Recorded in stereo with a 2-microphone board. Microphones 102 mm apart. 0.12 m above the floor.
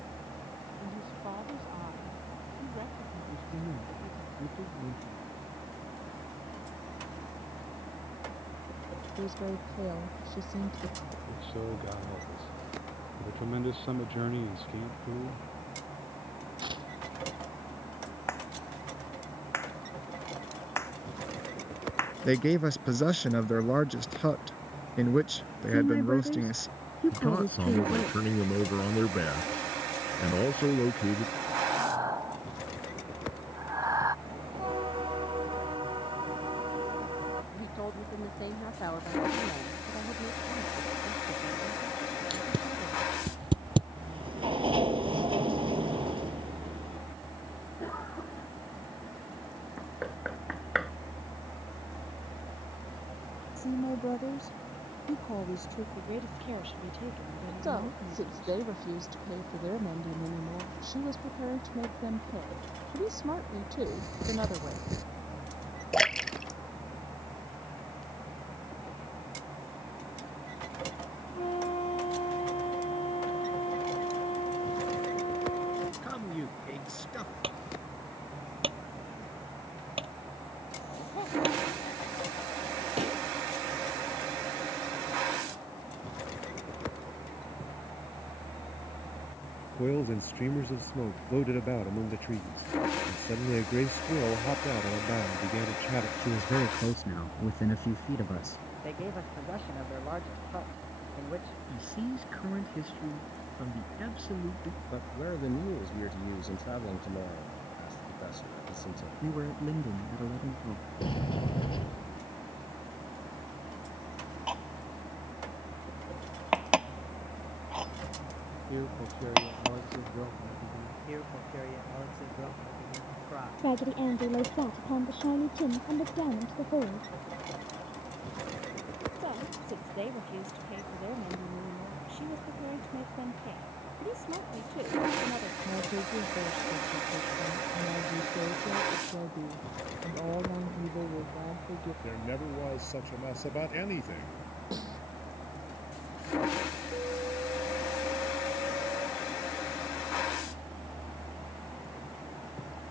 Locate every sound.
0.8 s a woman speaking: 60° right (ahead or behind)
3.3 s a man speaking: 50° right (ahead or behind)
9.2 s a woman speaking: 35° right (ahead or behind)
11.3 s a man speaking: 70° right (ahead or behind)
16.6 s tearing paper: 50° right (ahead or behind)
18.3 s a clap: 25° left (ahead or behind)
22.2 s a man speaking: centre (ahead or behind)
25.7 s a woman speaking: 15° left (ahead or behind)
27.1 s a man speaking: 15° left (ahead or behind)
31.4 s breathing: 35° right (ahead or behind)
34.2 s a bell: 55° right (ahead or behind)
37.5 s a woman speaking: 40° left (ahead or behind)
42.3 s tape being pulled: 55° right (ahead or behind)
44.0 s a sliding door: 60° right (ahead or behind)
47.8 s a cough: 25° left (ahead or behind)
49.8 s knocking: centre (ahead or behind)
53.6 s a woman speaking: 35° left (ahead or behind)
56.0 s a woman speaking: 80° right
57.6 s a woman speaking: 40° right (ahead or behind)
63.9 s tearing paper: 40° right (ahead or behind)
65.9 s a splash: 5° left (ahead or behind)
71.3 s a flute: 85° left
76.0 s a man speaking: 5° left (ahead or behind)
77.4 s a clunk: 65° right (ahead or behind)
80.8 s laughter: 70° left (ahead or behind)
83.0 s a pop: 85° right
89.8 s a man speaking: 20° left (ahead or behind)
96.2 s a man speaking: 30° left (ahead or behind)
98.8 s a man speaking: 15° right (ahead or behind)
101.7 s a man speaking: 10° right (ahead or behind)
104.9 s a man speaking: 45° left (ahead or behind)
109.2 s a man speaking: 20° right (ahead or behind)
111.0 s a sliding door: 60° left (ahead or behind)
114.5 s cutlery clinking: 10° right (ahead or behind)
118.7 s a man speaking: 50° right (ahead or behind)
121.1 s a man speaking: 10° right (ahead or behind)
123.6 s a woman speaking: 55° left (ahead or behind)
129.2 s a woman speaking: 80° right
135.7 s a woman speaking: 75° right (ahead or behind)
142.0 s a man speaking: 30° left (ahead or behind)
144.7 s a snare drum: 40° right (ahead or behind)
146.9 s an alarm: 55° right (ahead or behind)